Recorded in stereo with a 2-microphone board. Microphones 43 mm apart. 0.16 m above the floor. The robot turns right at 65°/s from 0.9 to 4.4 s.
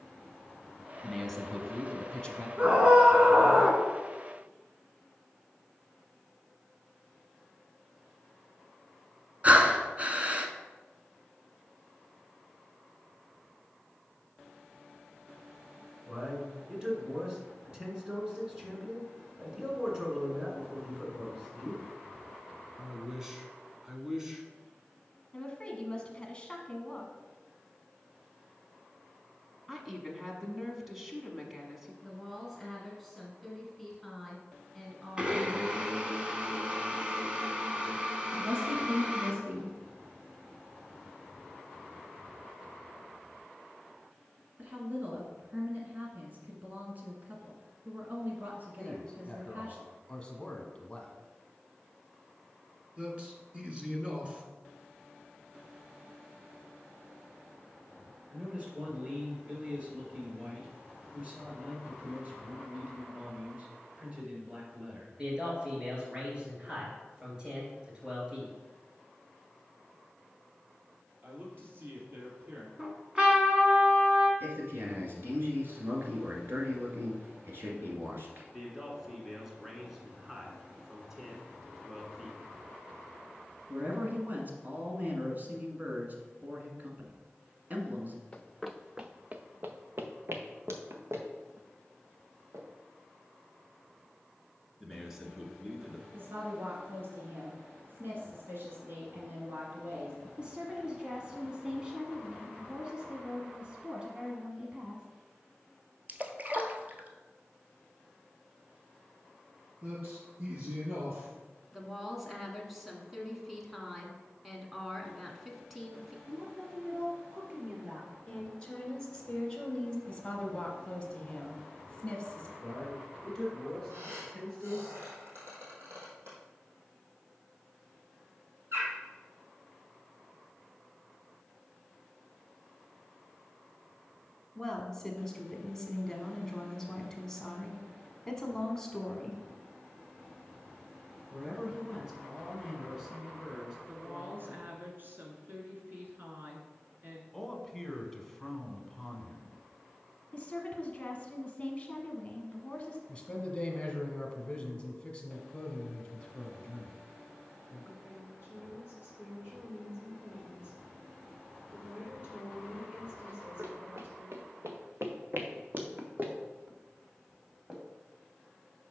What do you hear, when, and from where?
1.0 s a man speaking: centre (ahead or behind), 1.0 m; by 2.5 s 20° left (ahead or behind), 1.0 m
2.6 s a scream: 25° right (ahead or behind), 1.8 m; by 3.8 s 15° right (ahead or behind), 1.8 m
9.4 s breathing: 35° right (ahead or behind), 0.7 m
16.1 s a man speaking: 20° right (ahead or behind), 1.9 m
22.8 s a man speaking: 10° right (ahead or behind), 1.1 m
25.3 s a woman speaking: 20° left (ahead or behind), 1.4 m
29.7 s a woman speaking: 5° right (ahead or behind), 1.1 m
32.0 s a woman speaking: centre (ahead or behind), 1.3 m
35.2 s a blender: 25° right (ahead or behind), 1.0 m
38.3 s a woman speaking: 50° right (ahead or behind), 3 m
44.6 s a woman speaking: 40° right (ahead or behind), 1.5 m
48.8 s a man speaking: 20° left (ahead or behind), 1.3 m
53.0 s a man speaking: 25° right (ahead or behind), 1.6 m
58.3 s a man speaking: 35° right (ahead or behind), 3 m
65.2 s a man speaking: 20° right (ahead or behind), 3 m
71.2 s a man speaking: 50° right (ahead or behind), 3 m
72.8 s a trumpet: 25° right (ahead or behind), 1.8 m
74.4 s a man speaking: 60° right (ahead or behind), 2 m
78.5 s a man speaking: 5° right (ahead or behind), 1.8 m
83.7 s a man speaking: 40° right (ahead or behind), 1.4 m
88.3 s running footsteps: 25° left (ahead or behind), 0.6 m; by 92.7 s 75° right (ahead or behind), 2.5 m
94.8 s a man speaking: 5° right (ahead or behind), 1.7 m
96.1 s a woman speaking: 55° right (ahead or behind), 1.9 m
100.4 s a woman speaking: 20° right (ahead or behind), 1.1 m
106.1 s a splash: 40° right (ahead or behind), 0.8 m
109.8 s a man speaking: 45° right (ahead or behind), 2.5 m
111.7 s a woman speaking: centre (ahead or behind), 1.4 m
116.2 s a woman speaking: 45° right (ahead or behind), 3 m
118.3 s a woman speaking: 20° left (ahead or behind), 1.8 m
120.1 s a woman speaking: 15° left (ahead or behind), 1.1 m
122.6 s a man speaking: 5° left (ahead or behind), 2.5 m
123.9 s a squeak: 80° right, 3 m
128.7 s a bird: 70° right (ahead or behind), 2.0 m
134.6 s a woman speaking: 10° left (ahead or behind), 1.0 m
141.3 s a man speaking: 10° right (ahead or behind), 1.8 m
143.8 s a woman speaking: 50° right (ahead or behind), 1.7 m
147.3 s a man speaking: 5° left (ahead or behind), 1.0 m
150.3 s a woman speaking: 25° left (ahead or behind), 1.2 m
153.1 s a man speaking: 25° left (ahead or behind), 1.0 m
158.0 s a woman speaking: 40° right (ahead or behind), 3.5 m
163.3 s running footsteps: 50° right (ahead or behind), 1.6 m; by 167.8 s 25° right (ahead or behind), 2.5 m